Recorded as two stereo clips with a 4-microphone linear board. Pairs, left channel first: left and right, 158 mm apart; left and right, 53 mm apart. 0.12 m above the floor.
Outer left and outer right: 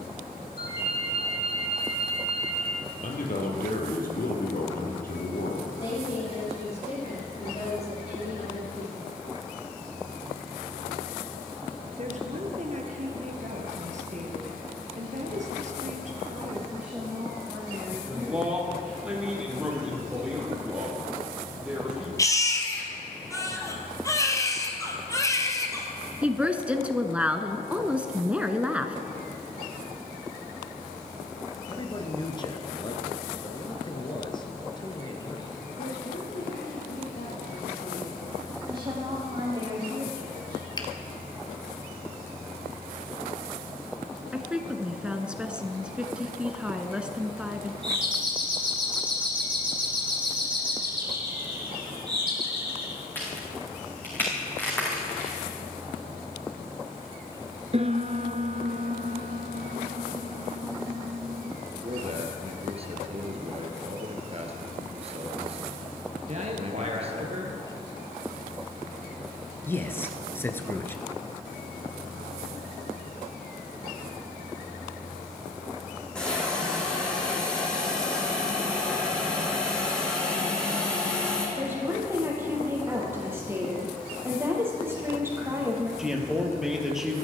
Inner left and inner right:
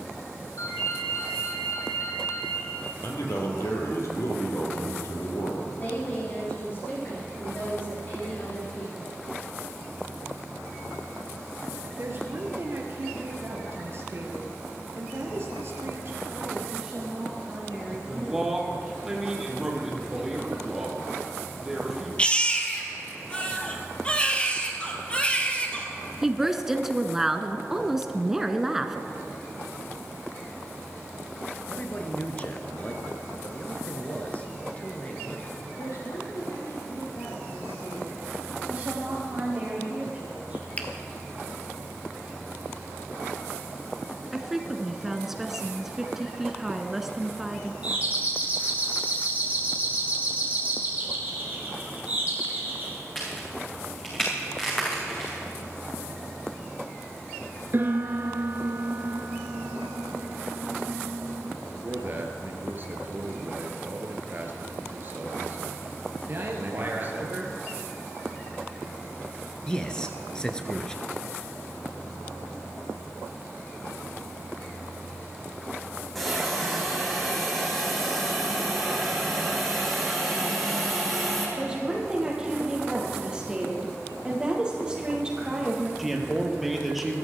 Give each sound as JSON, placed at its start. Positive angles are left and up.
{"t": 0.6, "sound": "a ringtone", "side_deg": 70, "distance_m": 4.0}
{"t": 3.0, "sound": "a man speaking", "side_deg": 65, "distance_m": 3.5}
{"t": 5.7, "sound": "a woman speaking", "side_deg": 40, "distance_m": 6.5}
{"t": 12.0, "sound": "a woman speaking", "side_deg": -50, "distance_m": 3.0}
{"t": 16.7, "sound": "a woman speaking", "side_deg": -10, "distance_m": 2.0}
{"t": 18.1, "sound": "a man speaking", "side_deg": -5, "distance_m": 4.0}
{"t": 22.2, "sound": "a baby crying", "side_deg": 20, "distance_m": 1.9}
{"t": 26.2, "sound": "a woman speaking", "side_deg": -10, "distance_m": 1.1}
{"t": 31.7, "sound": "a man speaking", "side_deg": 30, "distance_m": 1.8}
{"t": 35.8, "sound": "a woman speaking", "side_deg": 65, "distance_m": 4.5}
{"t": 38.7, "sound": "a woman speaking", "side_deg": -30, "distance_m": 6.0}
{"t": 40.8, "sound": "a finger snap", "side_deg": 25, "distance_m": 2.0}
{"t": 44.3, "sound": "a woman speaking", "side_deg": -5, "distance_m": 1.2}
{"t": 47.8, "sound": "a doorbell", "side_deg": -30, "distance_m": 7.0}
{"t": 53.1, "sound": "a crack", "side_deg": 10, "distance_m": 6.5}
{"t": 57.7, "sound": "a piano", "side_deg": -40, "distance_m": 1.2}
{"t": 61.6, "sound": "a man speaking", "side_deg": -40, "distance_m": 2.5}
{"t": 66.3, "sound": "a man speaking", "side_deg": -45, "distance_m": 3.0}
{"t": 69.7, "sound": "a man speaking", "side_deg": 15, "distance_m": 1.4}
{"t": 76.2, "sound": "a hiss", "side_deg": 5, "distance_m": 4.5}
{"t": 81.6, "sound": "a woman speaking", "side_deg": -15, "distance_m": 4.0}
{"t": 86.0, "sound": "a man speaking", "side_deg": 0, "distance_m": 3.0}